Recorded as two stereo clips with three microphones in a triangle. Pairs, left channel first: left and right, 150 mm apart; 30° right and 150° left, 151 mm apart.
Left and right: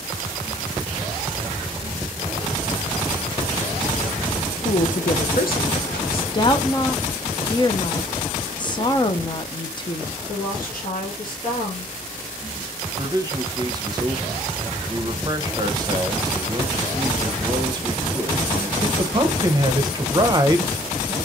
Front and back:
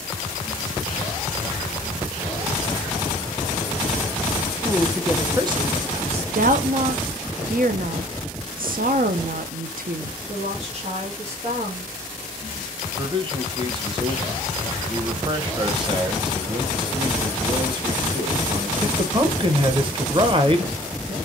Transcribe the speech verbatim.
Pull together person. Doubt not, fear not, sorrow not, you two. The lost child is found. Provisional feast was over. We refreshed ourselves and went to sleep as well as we could. If the pumpkin head is the bride,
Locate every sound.
4.7 s a woman speaking: 45° left, 0.7 m; by 6.2 s 110° left, 1.4 m
6.3 s a woman speaking: 145° left, 0.6 m
10.3 s a woman speaking: 110° left, 1.3 m
12.9 s a man speaking: 150° right, 0.9 m
18.8 s a man speaking: 155° right, 0.8 m